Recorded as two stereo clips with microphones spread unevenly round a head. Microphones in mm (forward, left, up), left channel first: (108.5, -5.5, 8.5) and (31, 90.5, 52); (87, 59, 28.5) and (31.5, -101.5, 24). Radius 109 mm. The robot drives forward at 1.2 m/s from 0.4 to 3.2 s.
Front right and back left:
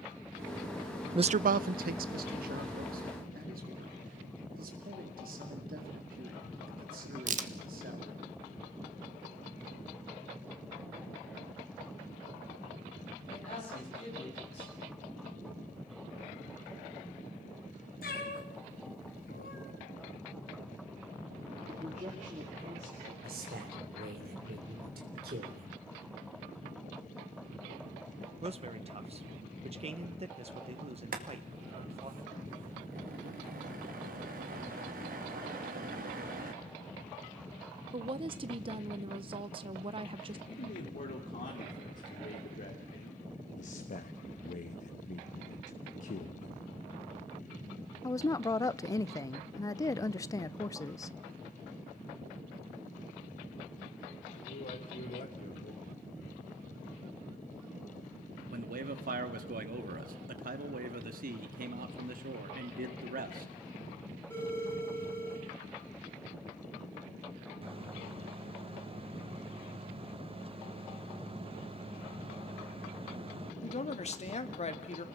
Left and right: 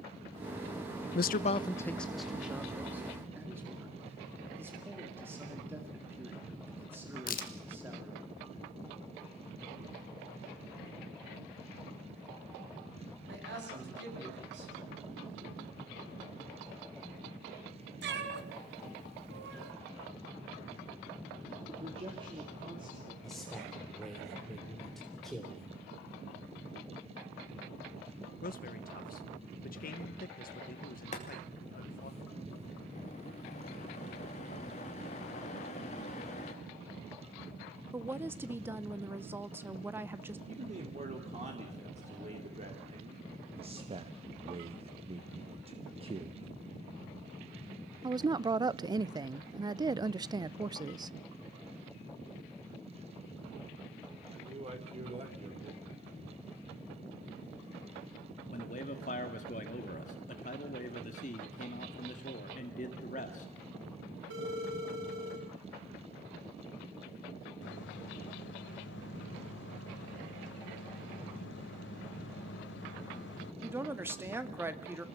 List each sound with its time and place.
1.1 s a man speaking: 65° left, 0.5 m; by 8.3 s 170° left, 2.5 m
7.3 s a crack: 105° left, 1.5 m
13.3 s a man speaking: 100° right, 8 m
18.0 s a cat meowing: 100° right, 2.0 m
21.7 s a man speaking: 175° right, 3 m
23.2 s a man speaking: 160° left, 3.5 m
28.4 s a man speaking: 85° left, 1.0 m
31.1 s boiling: 130° left, 2.5 m
37.9 s a woman speaking: straight behind, 0.7 m
40.5 s a man speaking: 60° right, 3 m
43.6 s a man speaking: 50° right, 1.1 m
48.0 s a woman speaking: 55° right, 0.6 m
54.3 s a man speaking: 60° right, 4 m
58.5 s a man speaking: 130° left, 1.9 m
64.3 s a phone ringing: 130° right, 5.5 m
67.6 s a microwave: 80° left, 0.9 m
73.6 s a man speaking: 35° right, 2 m